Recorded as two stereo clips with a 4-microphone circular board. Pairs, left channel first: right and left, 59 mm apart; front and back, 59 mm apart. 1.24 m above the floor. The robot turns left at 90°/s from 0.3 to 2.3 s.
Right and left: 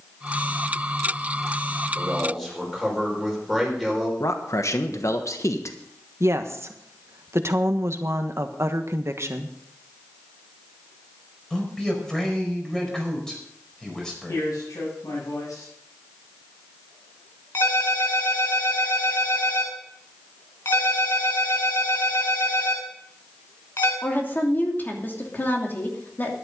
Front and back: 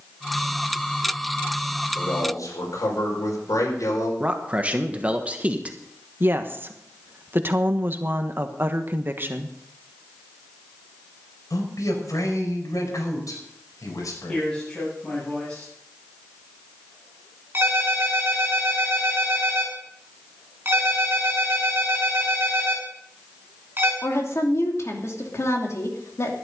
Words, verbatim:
The walls were covered with bright yellow. Rock crushing develops heat. Yes. The tone was one of utter conviction. Don't be afraid, Redcoat, he whispered. Ears choked my voice. Or had some new tempest of calamity let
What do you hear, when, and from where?
2.0 s a man speaking: 30° left, 5.5 m; by 4.1 s 5° right, 5.5 m
4.2 s a man speaking: 115° right, 1.2 m
6.2 s a woman speaking: 130° left, 1.3 m
11.5 s a man speaking: 10° right, 5 m
14.3 s a man speaking: 70° right, 7.5 m
17.5 s a ringtone: 130° right, 6 m
24.0 s a woman speaking: 35° right, 2.5 m